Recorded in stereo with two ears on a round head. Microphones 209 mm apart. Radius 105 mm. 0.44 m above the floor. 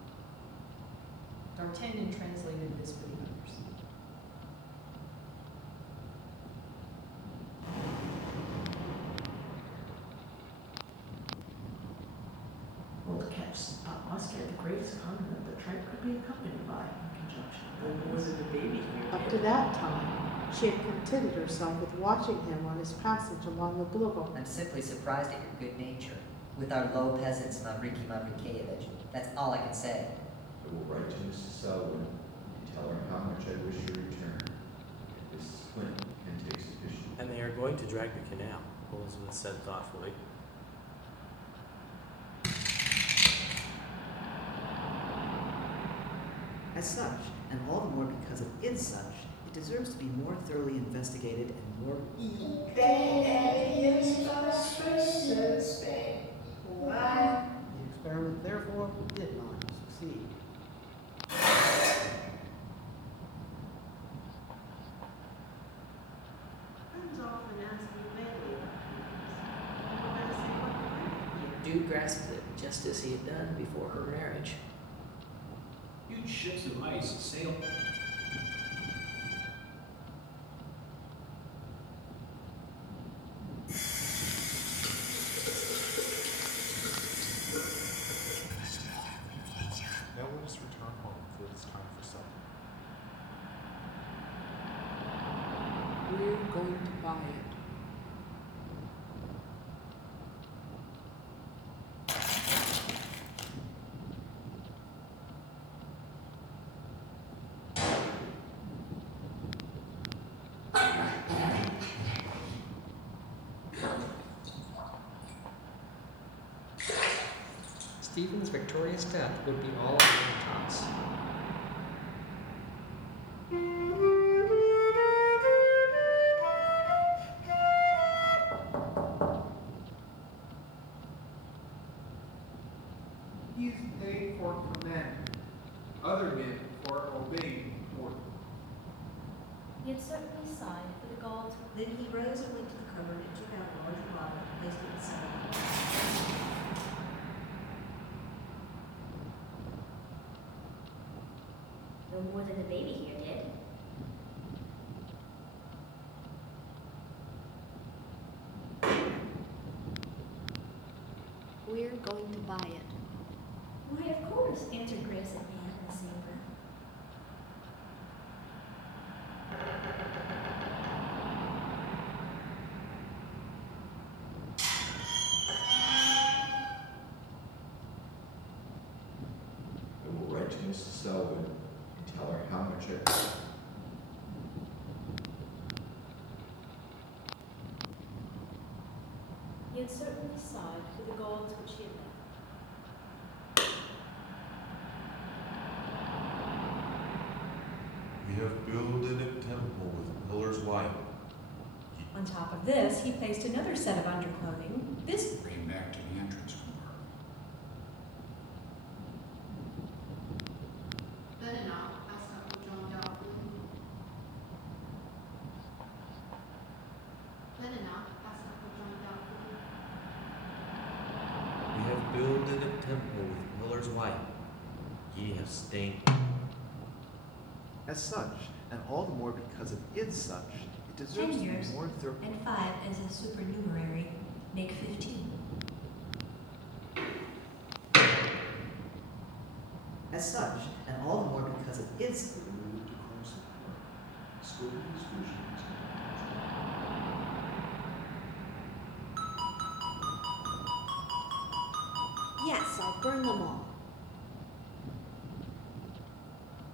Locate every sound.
1.6 s a woman speaking: 45° right (ahead or behind), 3 m
7.6 s an explosion: 75° left (ahead or behind), 3 m
13.1 s a woman speaking: 10° right (ahead or behind), 3.5 m
17.8 s a woman speaking: 60° right (ahead or behind), 2.5 m
19.1 s a woman speaking: 15° left (ahead or behind), 1.1 m
24.4 s a man speaking: 5° right (ahead or behind), 3 m
30.6 s a man speaking: 50° right (ahead or behind), 2.5 m
37.2 s a man speaking: 10° left (ahead or behind), 1.0 m
42.4 s scissors: 10° left (ahead or behind), 1.2 m
46.8 s a man speaking: 40° left (ahead or behind), 1.0 m
52.2 s singing: 75° left (ahead or behind), 5 m
57.7 s a man speaking: 15° left (ahead or behind), 1.3 m
61.3 s dishes clattering: 70° left (ahead or behind), 2 m
66.9 s a woman speaking: 75° left (ahead or behind), 4.5 m
71.6 s a man speaking: 35° right (ahead or behind), 1.3 m
76.1 s a man speaking: 75° right (ahead or behind), 5 m
77.6 s a violin: 35° left (ahead or behind), 2.5 m
83.7 s a running tap: 75° left (ahead or behind), 4 m
88.5 s whispering: 35° left (ahead or behind), 0.8 m
90.1 s a man speaking: 25° left (ahead or behind), 0.9 m
96.1 s a woman speaking: 20° left (ahead or behind), 0.9 m
102.1 s tearing paper: 25° left (ahead or behind), 0.7 m
107.8 s a gunshot: 25° left (ahead or behind), 2 m
110.7 s a dog barking: 65° right (ahead or behind), 4 m
113.7 s a splash: 40° left (ahead or behind), 5.5 m
118.0 s a man speaking: 50° left (ahead or behind), 1.2 m
120.0 s a clap: 50° right (ahead or behind), 1.3 m
123.5 s a flute: 40° left (ahead or behind), 1.2 m
128.5 s knocking: 35° left (ahead or behind), 1.4 m
133.6 s a man speaking: 25° left (ahead or behind), 4 m
139.8 s a woman speaking: 5° left (ahead or behind), 2.5 m
141.7 s a woman speaking: 70° left (ahead or behind), 5.5 m
145.5 s tearing paper: 85° right, 4.5 m
152.1 s a woman speaking: 65° right (ahead or behind), 3.5 m
158.8 s hammering: 50° right (ahead or behind), 1.2 m
161.7 s a woman speaking: centre (ahead or behind), 0.7 m
163.9 s a woman speaking: 75° left (ahead or behind), 4.5 m
169.5 s a bird: 25° right (ahead or behind), 2 m
174.6 s a squeak: 50° right (ahead or behind), 3 m
180.0 s a man speaking: 35° left (ahead or behind), 4 m
183.1 s writing: 15° left (ahead or behind), 1.9 m
189.7 s a woman speaking: 25° left (ahead or behind), 2 m
193.6 s a clap: 60° left (ahead or behind), 1.3 m
198.2 s a man speaking: 40° right (ahead or behind), 2.5 m
202.1 s a woman speaking: 30° left (ahead or behind), 1.9 m
205.3 s a man speaking: 50° left (ahead or behind), 3 m
211.4 s a woman speaking: 60° right (ahead or behind), 5.5 m
217.6 s a woman speaking: 30° left (ahead or behind), 4 m
221.7 s a man speaking: 45° left (ahead or behind), 1.5 m
226.1 s a snare drum: 70° left (ahead or behind), 0.6 m
227.9 s a man speaking: 5° left (ahead or behind), 1.0 m
231.1 s a woman speaking: 70° left (ahead or behind), 3 m
237.0 s a door slam: 80° right, 3 m
240.1 s a man speaking: 40° right (ahead or behind), 1.6 m
242.3 s a man speaking: 25° right (ahead or behind), 4 m
249.2 s a ringtone: 60° right (ahead or behind), 2.5 m
252.4 s a woman speaking: 25° left (ahead or behind), 1.0 m